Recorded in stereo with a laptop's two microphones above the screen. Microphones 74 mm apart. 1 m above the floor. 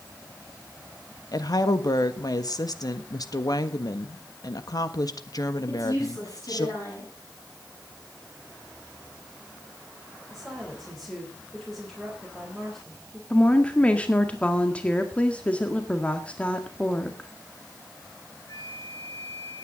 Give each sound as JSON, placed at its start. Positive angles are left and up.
{"t": 1.3, "sound": "a woman speaking", "side_deg": 55, "distance_m": 1.5}
{"t": 5.7, "sound": "a woman speaking", "side_deg": 50, "distance_m": 9.5}
{"t": 10.3, "sound": "a woman speaking", "side_deg": 5, "distance_m": 4.0}
{"t": 13.3, "sound": "a woman speaking", "side_deg": 15, "distance_m": 1.7}
{"t": 18.5, "sound": "a flute", "side_deg": 30, "distance_m": 9.0}